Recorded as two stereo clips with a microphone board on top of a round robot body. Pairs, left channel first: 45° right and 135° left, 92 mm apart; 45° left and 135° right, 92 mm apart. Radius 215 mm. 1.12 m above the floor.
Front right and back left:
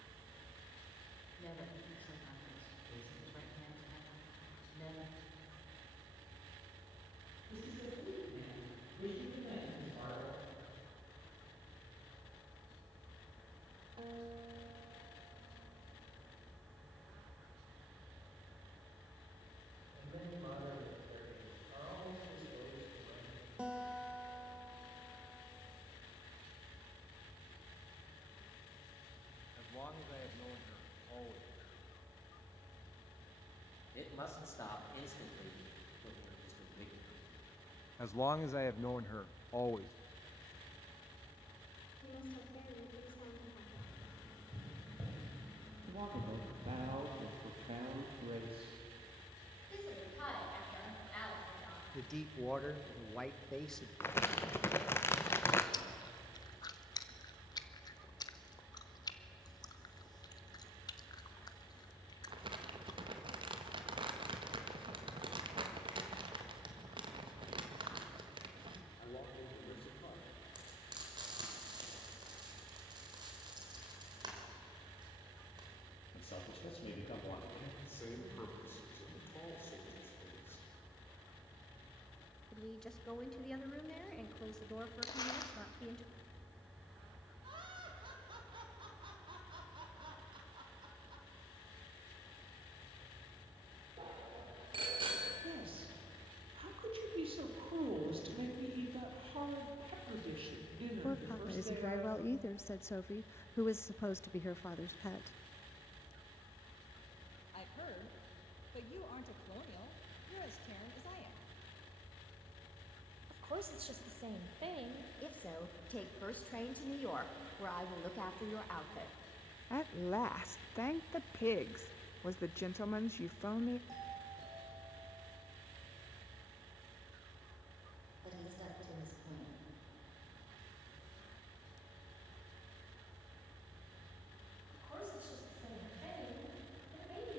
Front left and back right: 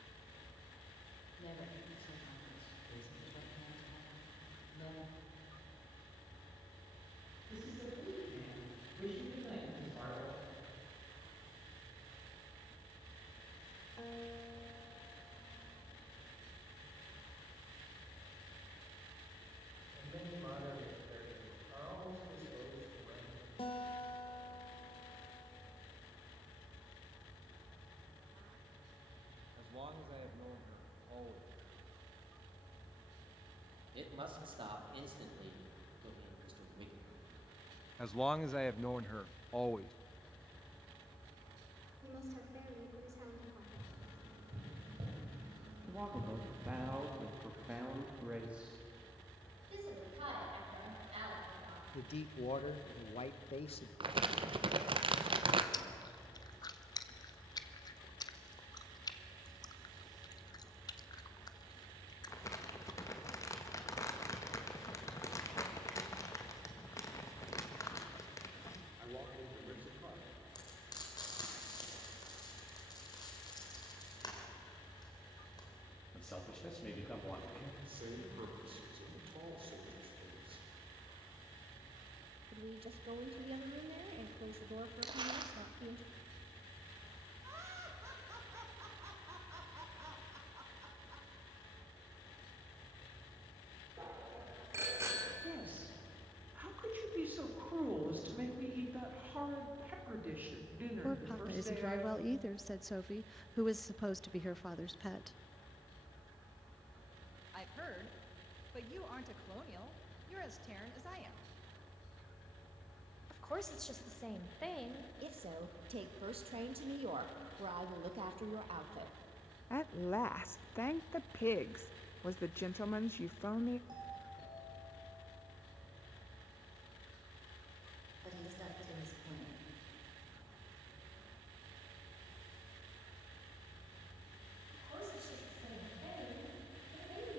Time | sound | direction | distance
1.4 | a woman speaking | 25° left | 5.5 m
7.5 | a man speaking | 145° left | 8 m
14.0 | a guitar | 105° left | 1.4 m
20.0 | a man speaking | 165° left | 6 m
23.6 | a guitar | 55° left | 2 m
29.6 | a man speaking | 115° right | 2 m
33.9 | a man speaking | 105° right | 3.5 m
38.0 | a man speaking | 30° right | 0.6 m
42.0 | a woman speaking | 75° right | 4.5 m
43.8 | tapping | 155° right | 9 m
45.9 | a man speaking | 150° left | 2 m
49.7 | a woman speaking | 125° right | 7.5 m
51.9 | a man speaking | 40° left | 0.9 m
54.0 | crumpling | 110° right | 1.3 m
55.7 | chewing | straight ahead | 1.0 m
62.3 | crumpling | 105° left | 1.8 m
69.0 | a man speaking | 60° right | 4 m
70.5 | frying | 95° left | 4 m
76.1 | a man speaking | 30° right | 2.5 m
77.8 | a man speaking | 110° right | 5 m
82.5 | a woman speaking | 130° right | 1.7 m
85.0 | crumpling | 95° right | 0.7 m
87.4 | laughter | 165° left | 4 m
94.0 | a bicycle bell | 165° left | 3 m
95.4 | a woman speaking | 155° left | 3.5 m
101.0 | a woman speaking | 40° right | 0.6 m
107.5 | a woman speaking | 40° right | 1.5 m
113.3 | a woman speaking | 130° left | 1.7 m
115.2 | a woman speaking | 120° right | 1.7 m
119.7 | a woman speaking | straight ahead | 0.6 m
123.9 | a doorbell | 170° right | 7.5 m
128.2 | a woman speaking | 165° left | 4.5 m
134.7 | a woman speaking | 150° right | 10 m